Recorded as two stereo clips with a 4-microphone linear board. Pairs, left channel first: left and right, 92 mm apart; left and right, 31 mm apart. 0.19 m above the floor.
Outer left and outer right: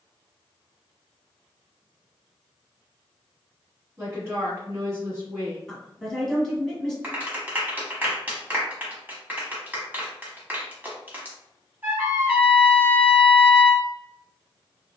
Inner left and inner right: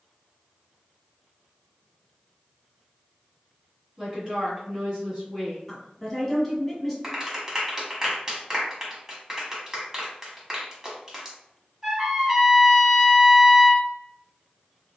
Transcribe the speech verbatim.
Like a dark, noiseless wave. But I don't admit, Mister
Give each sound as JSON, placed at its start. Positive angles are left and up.
{"t": 4.0, "sound": "a woman speaking", "side_deg": -30, "distance_m": 1.9}
{"t": 5.7, "sound": "a woman speaking", "side_deg": 5, "distance_m": 1.7}
{"t": 7.0, "sound": "a clap", "side_deg": -20, "distance_m": 1.0}
{"t": 11.8, "sound": "a trumpet", "side_deg": -20, "distance_m": 1.2}